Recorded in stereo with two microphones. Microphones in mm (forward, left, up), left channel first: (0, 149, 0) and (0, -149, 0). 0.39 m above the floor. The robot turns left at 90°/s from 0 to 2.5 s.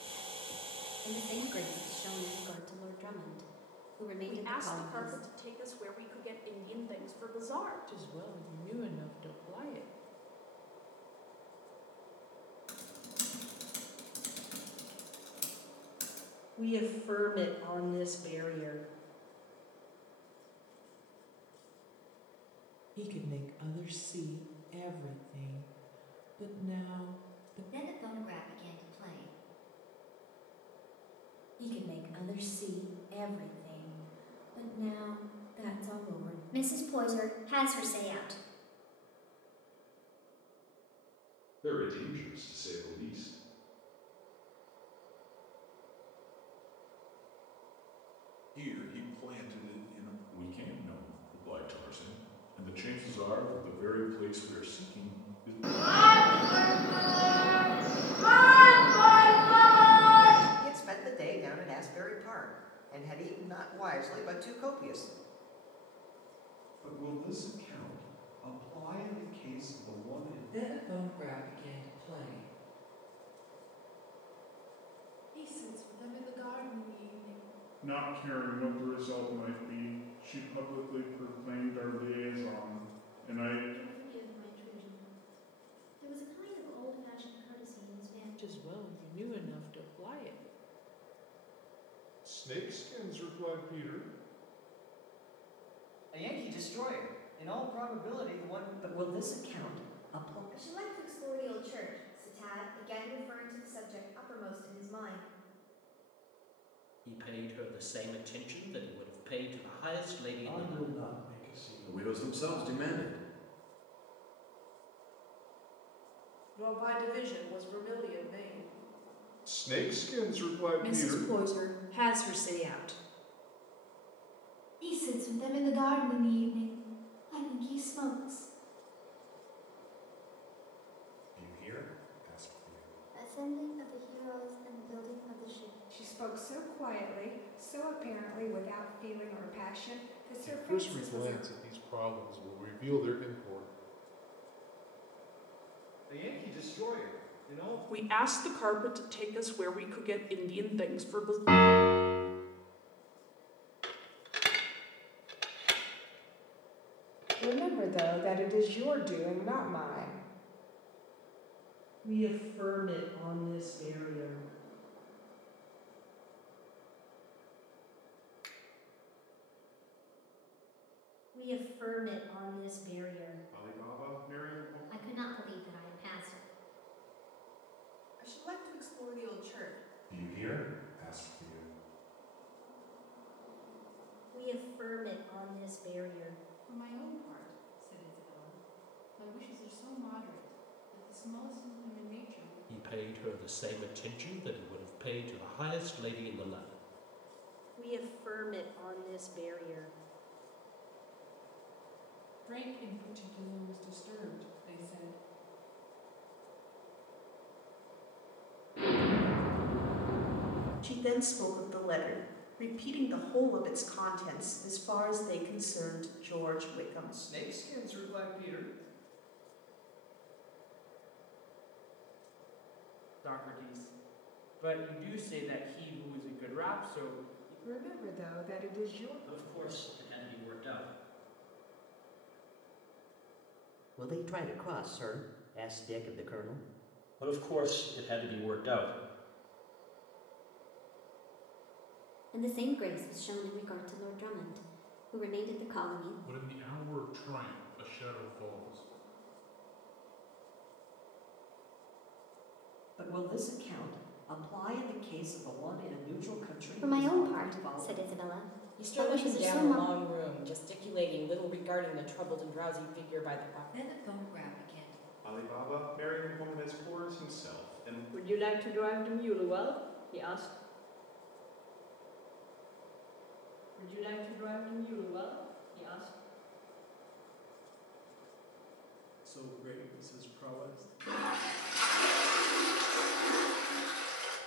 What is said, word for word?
And the same grace is shown in regard to Lord Drummond, who remained in the colonies. We asked the carpet to take us where we could get Indian things for bazaar. As well, you knew enough to apply it. We affirm it on this barrier. He could make others see everything, but now... The then the phonograph began to play. He could make others see everything, but now that's all over. Missus Poyser has her say out. Very dangerous, to say the least. Here he planted it in a... We can't know, replied Tarzan, and the chances are that the very place we are seeking is... He had spent the day down at Asbury Park, and had eaten not wisely, but too copiously. But will this account apply in the case of the one in... Then the phonograph began to play. He sits with them in the garden in the evening. Not caring what the result might be, she publicly proclaimed our liaison, and I... Forgive my treason. There was a kind of old-fashioned courtesy in his manner. As well, you knew enough to apply it. Snakeskins, replied Peter. A Yankee destroyer. In all probability, the one... But will this account apply? I should like to explore the old church, said Tad, again referring to the subject uppermost in his mind. He paid her the same attention that he would have paid to the highest lady in the land. I will not make a scene. The widows themselves demanded. Nor by division was vermilion vain. Snakeskins, replied Missus Peter. Missus Poyser has her say out. He sits with them in the garden in the evening. I think he smokes. Do you hear? asked Peter. Assembling of the heroes and the building of the ship. She spoke so quietly, so apparently without feeling or passion, that Sir Francis was... A cursory glance at these problems will reveal their import. The Yankee destroyer, you know? We asked the carpet to take us where we could get Indian things for... Remember, though, that it is your doing, not mine. We affirm it on this barrier. We affirm it on this barrier. Alibaba, Miriam? I could not believe that I had passed it. I should like to explore the old church. Do you hear? asked Peter. We affirm it on this barrier. For my own part, said Isabella, my wishes are so moderate that the smallest in human nature... He paid her the same attention that he would have paid to the highest lady in the land. We affirm it on this barrier. Frank in particular was disturbed, they said. She then spoke of the letter, repeating the whole of its contents as far as they concerned George Wickham. Snakeskins, replied Peter. Socrates, but you do say that he who is a good rhapsode... Remember, though, that it is your... Of course, it can be worked out. Will they try to cross, sir? asked Dick of the colonel. But of course, it had to be worked out. And the same grace was shown in regard to Lord Drummond, who remained at the colony. But in the hour of triumph, a shadow falls. But will this account apply in the case of the one in a neutral country? For my own part, said Isabella. He strode up and down the long room, gesticulating little regarding the troubled and drowsy figure by the fire. Then the phonograph began. Alibaba, marrying a woman as poor as himself, and... Would you like to drive the mule well? He asked. Would you like to drive the mule well? He asked. So great was his prowess.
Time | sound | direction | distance
1.0 | a woman speaking | 160° left | 1.5 m
4.3 | a woman speaking | 10° right (ahead or behind) | 1.1 m
7.9 | a woman speaking | 15° left (ahead or behind) | 1.2 m
12.7 | typing on a keyboard | 75° left (ahead or behind) | 1.3 m
16.6 | a woman speaking | 20° left (ahead or behind) | 1.4 m
23.0 | a woman speaking | 25° right (ahead or behind) | 1.0 m
27.7 | a woman speaking | 50° left (ahead or behind) | 2.0 m
31.6 | a woman speaking | 10° left (ahead or behind) | 2 m
36.5 | a woman speaking | 40° left (ahead or behind) | 1.6 m
41.6 | a man speaking | 15° left (ahead or behind) | 1.8 m
48.5 | a man speaking | 35° left (ahead or behind) | 1.7 m
50.3 | a man speaking | 70° left (ahead or behind) | 3.5 m
55.6 | a shout | 5° left (ahead or behind) | 1.9 m
60.6 | a man speaking | centre (ahead or behind) | 1.9 m
66.8 | a man speaking | 30° left (ahead or behind) | 2.5 m
70.5 | a woman speaking | 30° right (ahead or behind) | 2 m
75.3 | a woman speaking | 55° left (ahead or behind) | 2.5 m
77.8 | a man speaking | 55° left (ahead or behind) | 2 m
83.7 | a woman speaking | 70° left (ahead or behind) | 4 m
88.4 | a woman speaking | 20° left (ahead or behind) | 0.9 m
92.2 | a man speaking | 25° right (ahead or behind) | 1.1 m
96.1 | a woman speaking | 20° left (ahead or behind) | 2.5 m
98.8 | a man speaking | 45° left (ahead or behind) | 2.5 m
100.5 | a woman speaking | 5° right (ahead or behind) | 1.7 m
107.0 | a man speaking | 50° left (ahead or behind) | 2 m
110.5 | a man speaking | 20° left (ahead or behind) | 1.8 m
111.9 | a man speaking | 45° left (ahead or behind) | 2.5 m
116.6 | a woman speaking | 40° left (ahead or behind) | 2.5 m
119.5 | a man speaking | 5° left (ahead or behind) | 2.0 m
120.8 | a woman speaking | 25° left (ahead or behind) | 1.0 m
124.8 | a woman speaking | 20° left (ahead or behind) | 3.5 m
131.4 | a man speaking | 25° right (ahead or behind) | 1.6 m
133.1 | a woman speaking | 15° right (ahead or behind) | 1.0 m
135.9 | a woman speaking | 30° left (ahead or behind) | 2 m
140.5 | a man speaking | 25° right (ahead or behind) | 0.8 m
146.1 | a woman speaking | 40° left (ahead or behind) | 1.7 m
147.9 | a woman speaking | centre (ahead or behind) | 0.8 m
151.5 | a piano | 10° left (ahead or behind) | 2.5 m
153.8 | a dropped coin | 35° right (ahead or behind) | 0.5 m
157.4 | a woman speaking | 15° left (ahead or behind) | 1.7 m
162.0 | a woman speaking | 30° right (ahead or behind) | 2.5 m
168.4 | a finger snap | 15° left (ahead or behind) | 0.9 m
171.3 | a woman speaking | 15° right (ahead or behind) | 2.5 m
173.5 | a man speaking | 50° left (ahead or behind) | 2 m
174.9 | a woman speaking | 55° left (ahead or behind) | 3 m
178.2 | a woman speaking | 10° right (ahead or behind) | 2.5 m
180.1 | a man speaking | 15° right (ahead or behind) | 1.9 m
184.3 | a woman speaking | 10° right (ahead or behind) | 1.5 m
186.7 | a woman speaking | 30° left (ahead or behind) | 3 m
192.7 | a man speaking | 20° right (ahead or behind) | 1.0 m
197.8 | a woman speaking | centre (ahead or behind) | 0.8 m
202.5 | a woman speaking | 40° left (ahead or behind) | 2.5 m
208.8 | an explosion | 65° left (ahead or behind) | 2.5 m
210.8 | a woman speaking | 45° left (ahead or behind) | 1.5 m
217.1 | a man speaking | 60° left (ahead or behind) | 2.5 m
223.2 | a man speaking | 50° left (ahead or behind) | 1.5 m
227.6 | a woman speaking | centre (ahead or behind) | 1.6 m
229.2 | a man speaking | 60° left (ahead or behind) | 3 m
234.0 | a man speaking | 5° right (ahead or behind) | 1.0 m
237.2 | a man speaking | 10° left (ahead or behind) | 1.7 m
242.3 | a woman speaking | 20° left (ahead or behind) | 0.9 m
246.2 | a man speaking | 35° right (ahead or behind) | 1.0 m
253.0 | a man speaking | 20° left (ahead or behind) | 2.5 m
256.8 | a woman speaking | 15° right (ahead or behind) | 0.9 m
258.8 | a woman speaking | 20° left (ahead or behind) | 1.2 m
263.7 | a woman speaking | 50° left (ahead or behind) | 1.8 m
265.2 | a man speaking | 25° left (ahead or behind) | 1.6 m
268.1 | a woman speaking | centre (ahead or behind) | 0.9 m
273.8 | a woman speaking | 20° right (ahead or behind) | 3.5 m
279.2 | a man speaking | 60° left (ahead or behind) | 2.5 m
281.0 | a toilet flushing | 70° left (ahead or behind) | 1.3 m